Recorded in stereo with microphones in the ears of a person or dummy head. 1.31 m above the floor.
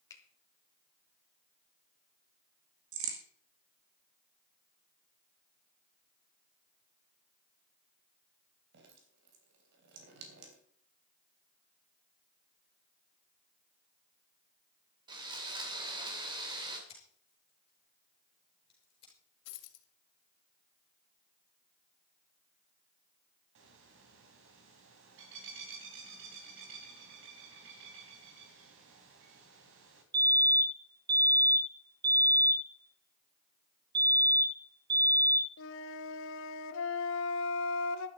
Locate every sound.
0.1 s a finger snap: 20° left (ahead or behind), 2 m
2.9 s a crack: 85° right, 2.5 m
8.7 s dripping: 65° right (ahead or behind), 3.5 m
15.1 s sawing: 25° right (ahead or behind), 2.5 m
16.9 s scissors: 30° left (ahead or behind), 4.5 m
19.4 s a dropped coin: 70° left (ahead or behind), 2.5 m
23.6 s a bird: 70° right (ahead or behind), 2.5 m
30.1 s a fire alarm: 25° right (ahead or behind), 3.5 m
35.6 s a flute: 70° left (ahead or behind), 1.1 m